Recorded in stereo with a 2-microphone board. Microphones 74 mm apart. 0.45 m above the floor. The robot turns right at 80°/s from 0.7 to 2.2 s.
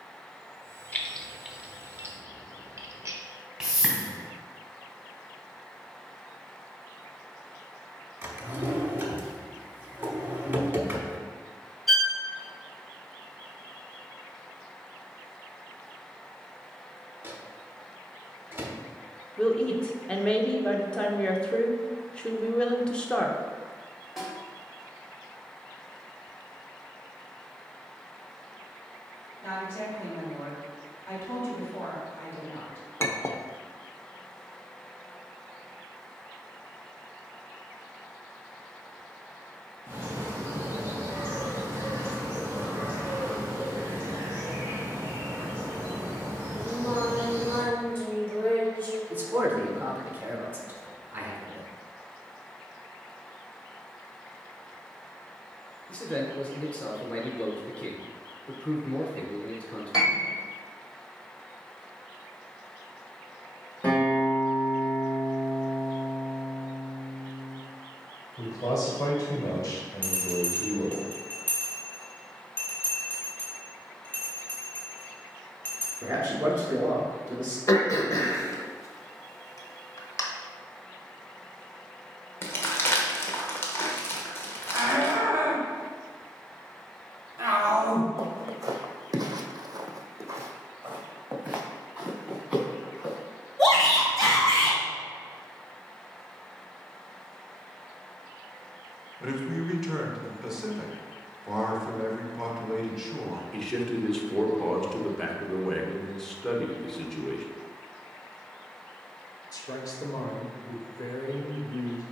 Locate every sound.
0.9 s keys jangling: 20° left (ahead or behind), 0.8 m; by 3.2 s 40° right (ahead or behind), 0.8 m
3.6 s a whoosh: 5° right (ahead or behind), 3 m
8.2 s a drawer: 30° right (ahead or behind), 1.0 m
11.9 s a violin: centre (ahead or behind), 1.2 m
17.2 s a microwave: 30° right (ahead or behind), 0.9 m
19.4 s a woman speaking: 15° left (ahead or behind), 0.8 m
24.2 s a snare drum: 5° right (ahead or behind), 2.5 m
29.4 s a woman speaking: 30° left (ahead or behind), 2.5 m
33.0 s a clink: 35° left (ahead or behind), 0.6 m
39.9 s a bird: 30° right (ahead or behind), 2 m
46.6 s singing: 25° left (ahead or behind), 2.5 m
49.1 s a man speaking: 25° right (ahead or behind), 1.3 m
55.9 s a man speaking: 20° left (ahead or behind), 0.9 m
59.9 s a piano: 10° right (ahead or behind), 2.5 m
63.8 s a guitar: 25° left (ahead or behind), 1.6 m
68.4 s a man speaking: 55° left (ahead or behind), 1.6 m
70.0 s a bell: 25° left (ahead or behind), 2 m
76.0 s a man speaking: 25° right (ahead or behind), 1.2 m
77.7 s throat clearing: 45° left (ahead or behind), 1.0 m
82.4 s crumpling: 30° left (ahead or behind), 1.2 m
84.7 s a shout: 30° right (ahead or behind), 1.7 m
88.2 s footsteps: 40° right (ahead or behind), 1.5 m; by 93.2 s 5° right (ahead or behind), 3 m
93.6 s a shout: 5° left (ahead or behind), 1.7 m
99.2 s a man speaking: 5° right (ahead or behind), 1.2 m
103.5 s a man speaking: 5° left (ahead or behind), 0.9 m
109.5 s a man speaking: 55° left (ahead or behind), 1.3 m